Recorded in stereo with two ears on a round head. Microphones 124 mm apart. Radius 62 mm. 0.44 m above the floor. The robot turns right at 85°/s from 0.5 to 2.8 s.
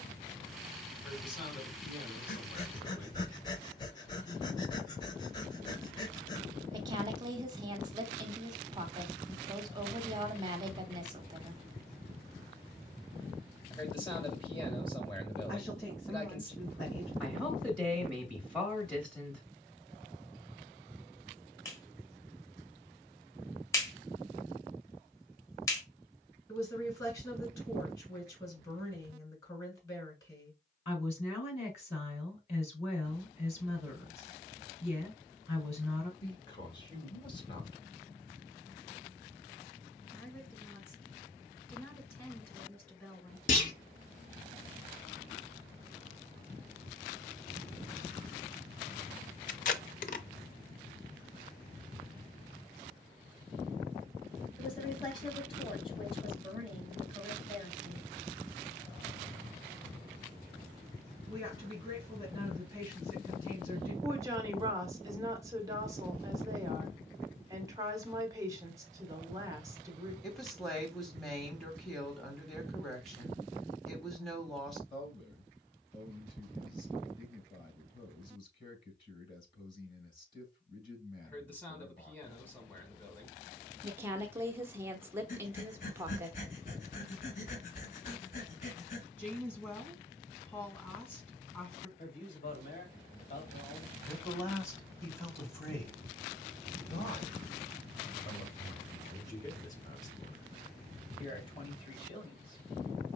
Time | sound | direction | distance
1.0 | a man speaking | 5° right | 2.5 m
2.3 | breathing | 70° left (ahead or behind) | 0.6 m
6.7 | a woman speaking | 30° right (ahead or behind) | 0.9 m
13.7 | a man speaking | 20° left (ahead or behind) | 1.6 m
15.5 | a woman speaking | 45° left (ahead or behind) | 3.5 m
17.2 | a man speaking | 5° left (ahead or behind) | 1.3 m
21.6 | a clap | 25° left (ahead or behind) | 1.4 m
26.5 | a woman speaking | 25° left (ahead or behind) | 2.5 m
30.9 | a woman speaking | 50° left (ahead or behind) | 3.5 m
36.2 | a man speaking | 35° left (ahead or behind) | 1.3 m
40.1 | a woman speaking | 15° left (ahead or behind) | 2 m
43.5 | a clunk | 60° left (ahead or behind) | 1.3 m
49.5 | tape being pulled | 60° left (ahead or behind) | 0.6 m
54.6 | a woman speaking | 35° left (ahead or behind) | 2.5 m
61.3 | a woman speaking | 30° left (ahead or behind) | 3.5 m
64.0 | a woman speaking | 25° right (ahead or behind) | 1.1 m
70.2 | a woman speaking | centre (ahead or behind) | 1.4 m
74.9 | a man speaking | 40° left (ahead or behind) | 3 m
81.2 | a man speaking | 15° left (ahead or behind) | 1.6 m
83.8 | a woman speaking | 15° right (ahead or behind) | 0.8 m
85.3 | breathing | 60° left (ahead or behind) | 2 m
89.2 | a woman speaking | 15° left (ahead or behind) | 1.7 m
92.0 | a man speaking | 45° left (ahead or behind) | 2.5 m
94.0 | a man speaking | 20° left (ahead or behind) | 2.0 m
96.9 | a man speaking | 55° left (ahead or behind) | 1.6 m
99.0 | a man speaking | 25° left (ahead or behind) | 1.4 m
101.2 | a man speaking | 35° left (ahead or behind) | 2 m